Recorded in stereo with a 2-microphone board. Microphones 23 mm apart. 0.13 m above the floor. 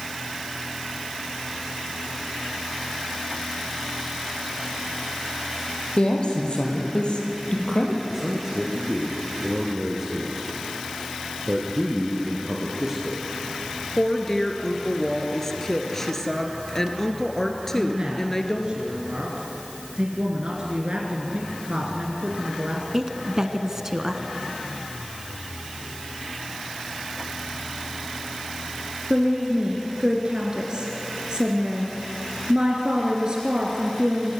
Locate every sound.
6.0 s a woman speaking: 55° left (ahead or behind), 4.5 m; by 8.0 s 45° left (ahead or behind), 3.5 m
8.1 s a man speaking: 15° right (ahead or behind), 2.5 m
14.0 s a woman speaking: 20° left (ahead or behind), 1.9 m
17.7 s a man speaking: 45° right (ahead or behind), 2.5 m
22.9 s a woman speaking: 20° right (ahead or behind), 1.2 m
29.1 s a woman speaking: 40° right (ahead or behind), 1.9 m